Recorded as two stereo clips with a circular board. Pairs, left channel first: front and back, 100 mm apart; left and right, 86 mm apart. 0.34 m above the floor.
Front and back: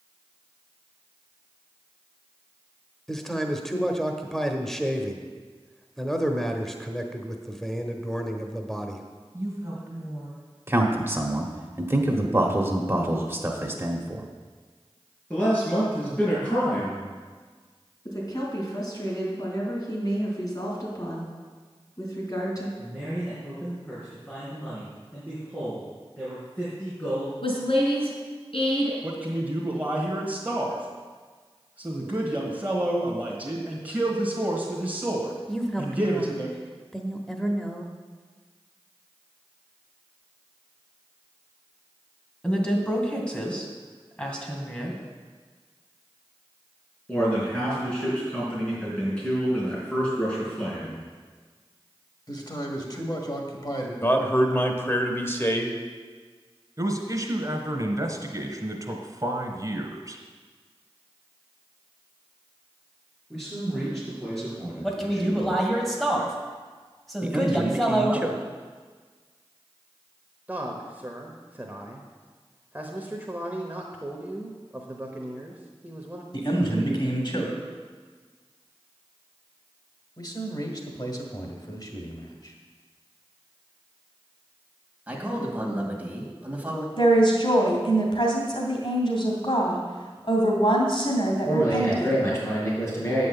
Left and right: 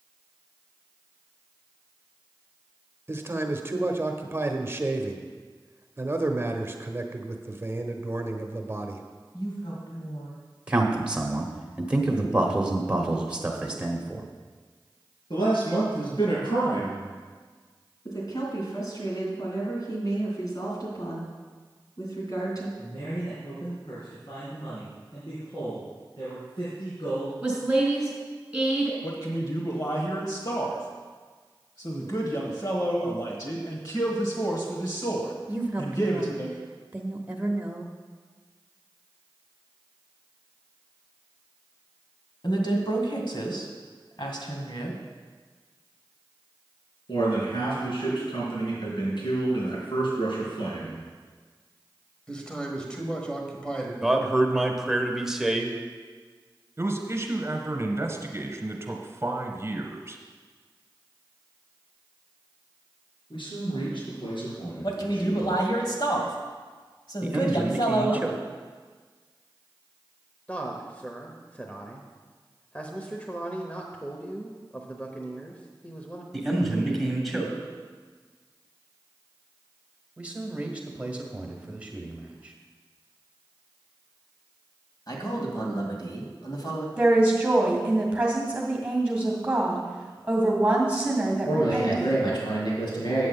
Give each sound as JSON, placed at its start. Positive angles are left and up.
{"t": 3.1, "sound": "a man speaking", "azimuth_deg": -80, "distance_m": 0.9}
{"t": 9.3, "sound": "a woman speaking", "azimuth_deg": 120, "distance_m": 2.5}
{"t": 10.7, "sound": "a man speaking", "azimuth_deg": -150, "distance_m": 1.0}
{"t": 15.3, "sound": "a man speaking", "azimuth_deg": 75, "distance_m": 5.0}
{"t": 18.1, "sound": "a woman speaking", "azimuth_deg": 50, "distance_m": 3.5}
{"t": 22.8, "sound": "a man speaking", "azimuth_deg": 75, "distance_m": 4.0}
{"t": 27.4, "sound": "a woman speaking", "azimuth_deg": -10, "distance_m": 3.0}
{"t": 29.0, "sound": "a man speaking", "azimuth_deg": 110, "distance_m": 1.4}
{"t": 35.5, "sound": "a woman speaking", "azimuth_deg": -70, "distance_m": 0.8}
{"t": 42.4, "sound": "a woman speaking", "azimuth_deg": 80, "distance_m": 2.0}
{"t": 47.1, "sound": "a man speaking", "azimuth_deg": 75, "distance_m": 4.5}
{"t": 52.3, "sound": "a man speaking", "azimuth_deg": 15, "distance_m": 1.6}
{"t": 54.0, "sound": "a man speaking", "azimuth_deg": -15, "distance_m": 1.1}
{"t": 56.8, "sound": "a man speaking", "azimuth_deg": -140, "distance_m": 1.3}
{"t": 63.3, "sound": "a man speaking", "azimuth_deg": 85, "distance_m": 5.0}
{"t": 64.8, "sound": "a man speaking", "azimuth_deg": 85, "distance_m": 2.0}
{"t": 67.2, "sound": "a man speaking", "azimuth_deg": -125, "distance_m": 0.9}
{"t": 70.5, "sound": "a man speaking", "azimuth_deg": 135, "distance_m": 0.9}
{"t": 76.3, "sound": "a man speaking", "azimuth_deg": 0, "distance_m": 2.5}
{"t": 80.2, "sound": "a man speaking", "azimuth_deg": -20, "distance_m": 1.7}
{"t": 85.1, "sound": "a man speaking", "azimuth_deg": 110, "distance_m": 2.5}
{"t": 87.0, "sound": "a woman speaking", "azimuth_deg": -20, "distance_m": 2.5}
{"t": 91.5, "sound": "a man speaking", "azimuth_deg": 60, "distance_m": 4.0}